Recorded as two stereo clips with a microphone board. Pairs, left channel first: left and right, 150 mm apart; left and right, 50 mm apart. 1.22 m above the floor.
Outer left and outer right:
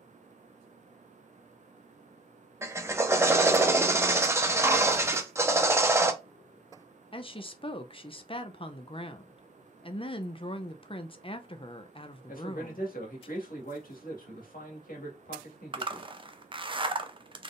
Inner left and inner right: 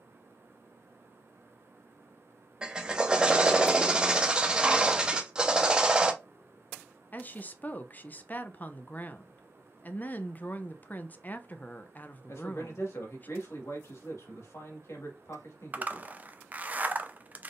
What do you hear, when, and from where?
2.6 s a drill: 20° right (ahead or behind), 0.6 m
7.1 s a woman speaking: 35° left (ahead or behind), 0.5 m
12.3 s a man speaking: 65° left (ahead or behind), 1.7 m
15.7 s a zipper: 30° right (ahead or behind), 0.5 m